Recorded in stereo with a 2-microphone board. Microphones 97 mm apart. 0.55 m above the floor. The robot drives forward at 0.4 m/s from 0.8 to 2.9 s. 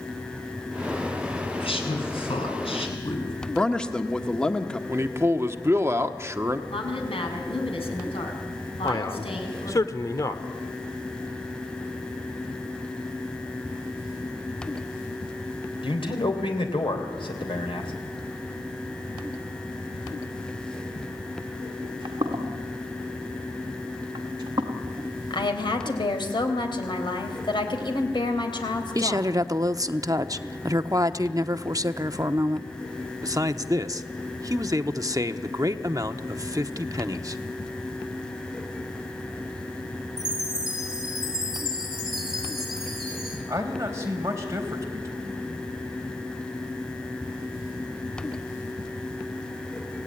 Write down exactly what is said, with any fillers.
Garnish them with a lemon cup. When he pulled his bill out, sure. Vomited matter, luminous in the dark. Ion. Stain. Certainly not. Do you intend opening the door? Said the Baroness. I have had to bear so much in my life that I could even bear my child's death. He shuddered at the loathsome touch, but her quietude never forsook her for a moment. Besides this, he was able to save the great amount of fifty pennies. I do not see much difference between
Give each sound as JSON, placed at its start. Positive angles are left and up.
{"t": 1.6, "sound": "a man speaking", "side_deg": 70, "distance_m": 6.5}
{"t": 3.5, "sound": "a man speaking", "side_deg": 10, "distance_m": 1.3}
{"t": 4.9, "sound": "a man speaking", "side_deg": -25, "distance_m": 1.0}
{"t": 6.7, "sound": "a woman speaking", "side_deg": 75, "distance_m": 5.0}
{"t": 8.8, "sound": "a man speaking", "side_deg": 40, "distance_m": 1.4}
{"t": 15.8, "sound": "a man speaking", "side_deg": 65, "distance_m": 3.0}
{"t": 21.8, "sound": "footsteps", "side_deg": -50, "distance_m": 5.0}
{"t": 25.3, "sound": "a woman speaking", "side_deg": 55, "distance_m": 3.5}
{"t": 28.9, "sound": "a woman speaking", "side_deg": -40, "distance_m": 0.7}
{"t": 33.2, "sound": "a man speaking", "side_deg": -35, "distance_m": 0.9}
{"t": 40.2, "sound": "a chime", "side_deg": -45, "distance_m": 5.5}
{"t": 43.5, "sound": "a man speaking", "side_deg": -30, "distance_m": 4.0}